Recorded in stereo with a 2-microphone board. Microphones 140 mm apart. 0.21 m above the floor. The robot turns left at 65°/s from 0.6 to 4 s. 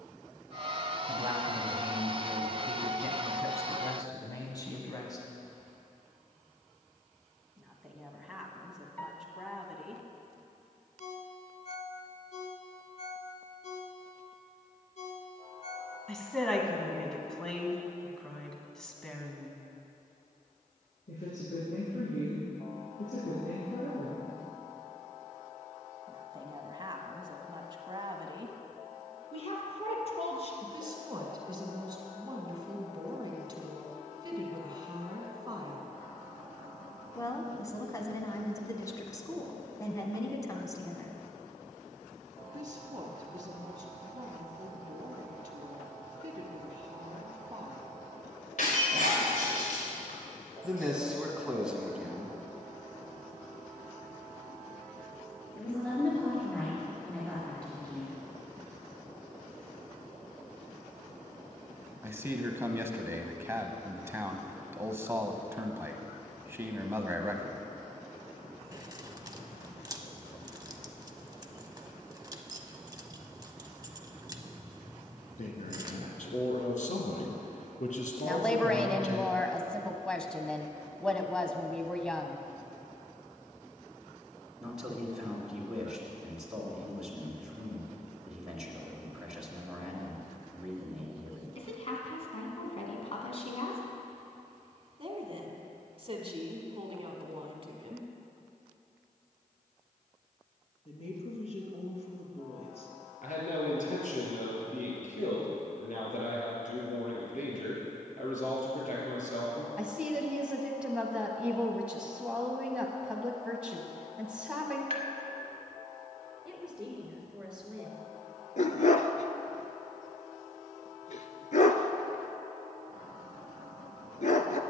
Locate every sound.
1.1 s a man speaking: 25° right (ahead or behind), 1.5 m; by 5.2 s 25° left (ahead or behind), 1.5 m
7.6 s a woman speaking: 5° right (ahead or behind), 1.8 m
9.0 s a piano: 10° left (ahead or behind), 1.7 m
11.0 s a ringtone: 55° left (ahead or behind), 1.9 m
16.1 s a woman speaking: 5° left (ahead or behind), 1.8 m
21.1 s a woman speaking: 65° left (ahead or behind), 3.5 m
26.1 s a woman speaking: 30° right (ahead or behind), 1.2 m
29.3 s a woman speaking: 45° left (ahead or behind), 2.5 m
30.6 s a woman speaking: 30° right (ahead or behind), 2 m
37.1 s a woman speaking: 25° left (ahead or behind), 1.5 m
42.4 s a woman speaking: 30° right (ahead or behind), 1.4 m
48.6 s breaking glass: 65° left (ahead or behind), 5.5 m
50.6 s a man speaking: 5° right (ahead or behind), 1.5 m
55.6 s a woman speaking: 10° left (ahead or behind), 4 m
62.0 s a man speaking: 15° right (ahead or behind), 1.0 m
68.7 s keys jangling: 25° right (ahead or behind), 0.7 m
75.4 s a man speaking: 65° left (ahead or behind), 2 m
78.2 s a woman speaking: 5° left (ahead or behind), 1.0 m
84.6 s a man speaking: 5° right (ahead or behind), 2.5 m
91.5 s a woman speaking: 45° left (ahead or behind), 2.5 m
95.0 s a woman speaking: 40° right (ahead or behind), 1.6 m
100.8 s a woman speaking: 45° left (ahead or behind), 3 m
103.2 s a man speaking: 60° left (ahead or behind), 4 m
109.8 s a woman speaking: 10° right (ahead or behind), 1.3 m
114.9 s tapping: 45° right (ahead or behind), 1.2 m
116.5 s a woman speaking: 5° right (ahead or behind), 3 m
118.6 s a dog barking: 65° left (ahead or behind), 0.7 m